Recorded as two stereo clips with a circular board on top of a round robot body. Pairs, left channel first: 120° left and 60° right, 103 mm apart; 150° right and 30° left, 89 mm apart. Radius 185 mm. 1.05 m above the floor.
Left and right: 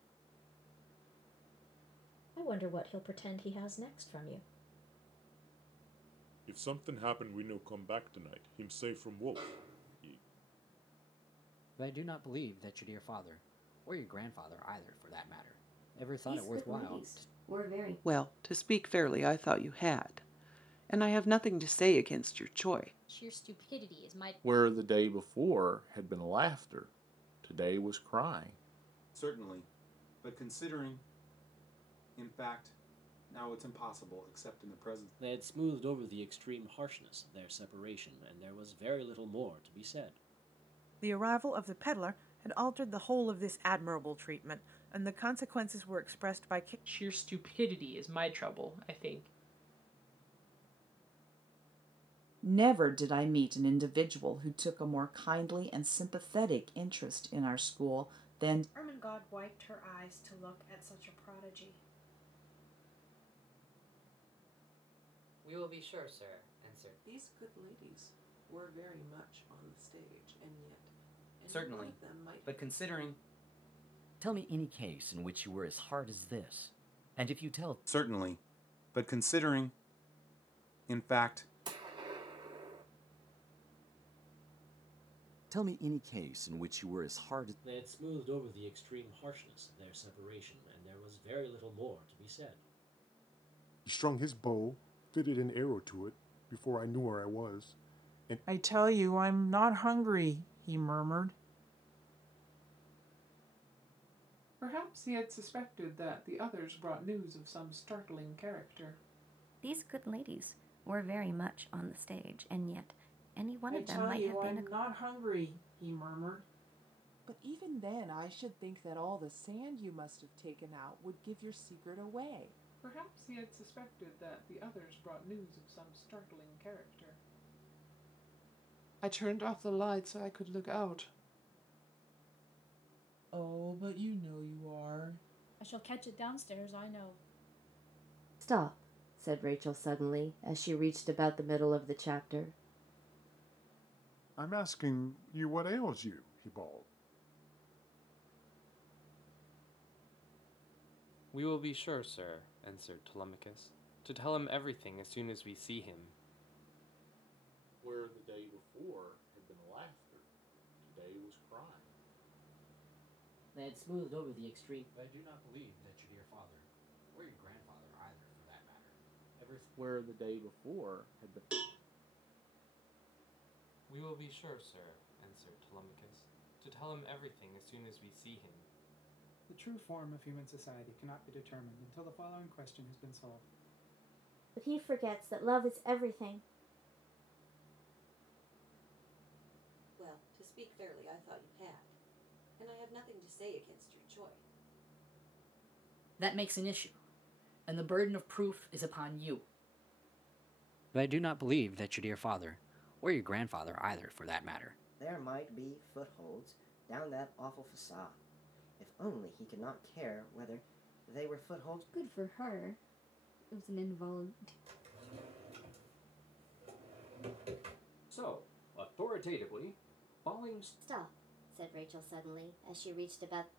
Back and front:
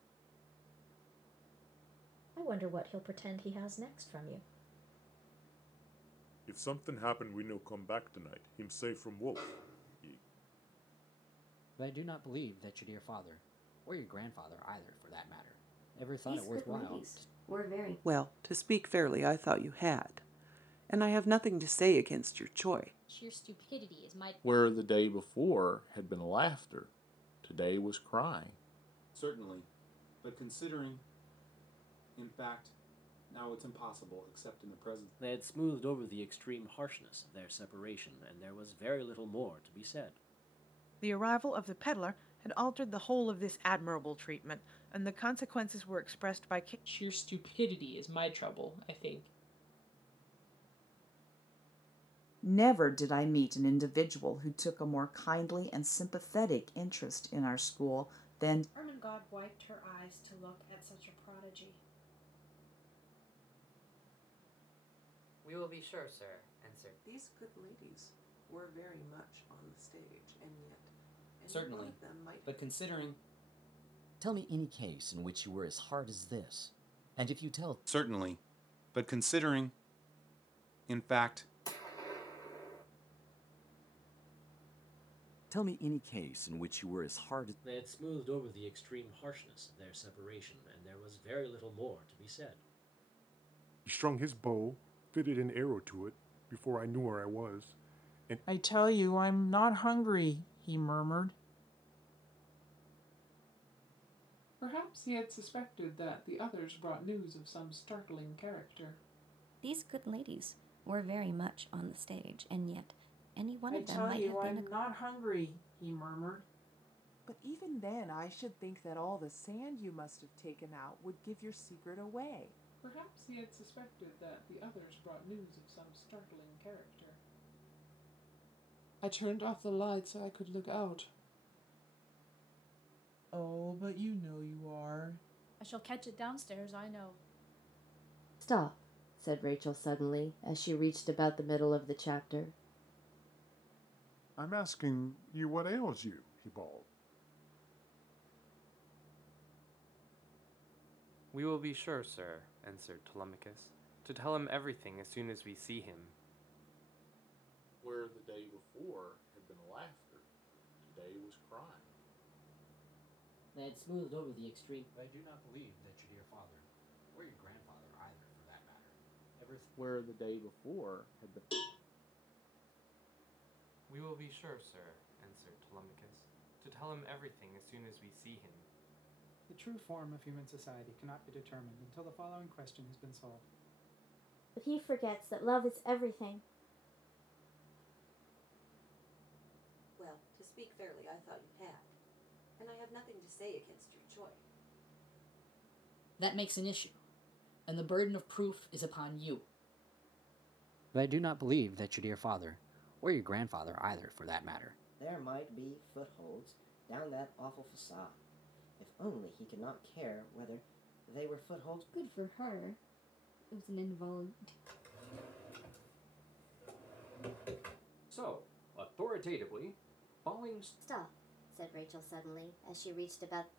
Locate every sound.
2.4 s a woman speaking: 95° left, 1.1 m
6.5 s a man speaking: 90° right, 0.6 m
9.3 s a snare drum: 100° right, 4 m
11.8 s a man speaking: 170° left, 0.7 m
16.2 s a woman speaking: 85° right, 2.5 m
18.1 s a woman speaking: 55° left, 0.7 m
23.1 s a woman speaking: 170° left, 1.0 m
24.4 s a man speaking: 110° right, 0.6 m
29.1 s a man speaking: straight behind, 2 m
35.2 s a man speaking: 80° right, 0.9 m
41.0 s a woman speaking: 90° right, 0.7 m
46.9 s a woman speaking: 140° right, 1.1 m
52.4 s a woman speaking: 100° right, 0.7 m
58.8 s a woman speaking: 175° right, 2.5 m
65.4 s a man speaking: 80° right, 3 m
67.0 s a woman speaking: 95° right, 4 m
71.5 s a man speaking: 165° right, 1.7 m
74.2 s a man speaking: 10° left, 0.8 m
77.9 s a man speaking: 110° left, 0.8 m
81.7 s a gunshot: 100° right, 4 m
85.5 s a man speaking: 100° right, 0.6 m
87.6 s a man speaking: 65° right, 4.5 m
93.9 s a man speaking: 95° left, 0.7 m
98.5 s a woman speaking: 115° right, 0.8 m
104.6 s a woman speaking: 125° right, 3 m
109.6 s a woman speaking: 15° left, 0.7 m
113.7 s a woman speaking: 95° right, 3.5 m
117.3 s a woman speaking: 90° right, 0.8 m
122.8 s a woman speaking: 165° right, 2.5 m
129.0 s a woman speaking: 155° right, 1.1 m
133.3 s a woman speaking: 45° right, 1.2 m
135.6 s a woman speaking: 125° left, 1.2 m
138.4 s a woman speaking: 115° right, 0.8 m
144.4 s a man speaking: 170° left, 0.8 m
151.3 s a man speaking: 95° left, 0.6 m
157.8 s a man speaking: 65° right, 5 m
163.6 s a man speaking: 130° right, 2.5 m
164.9 s a man speaking: 105° right, 4.5 m
169.8 s a man speaking: 105° right, 0.6 m
171.5 s a cowbell: 140° right, 2 m
173.9 s a man speaking: 95° left, 1.7 m
179.5 s a man speaking: 125° left, 1.4 m
184.6 s a woman speaking: 110° right, 1.1 m
190.0 s a woman speaking: 90° right, 4 m
196.2 s a man speaking: 130° right, 1.8 m
200.9 s a man speaking: 30° left, 0.5 m
205.0 s a man speaking: straight behind, 1.3 m
211.9 s a woman speaking: straight behind, 1.6 m
214.7 s a drawer: 80° right, 3.5 m
218.1 s a man speaking: 130° left, 1.5 m
220.8 s a woman speaking: 100° right, 3 m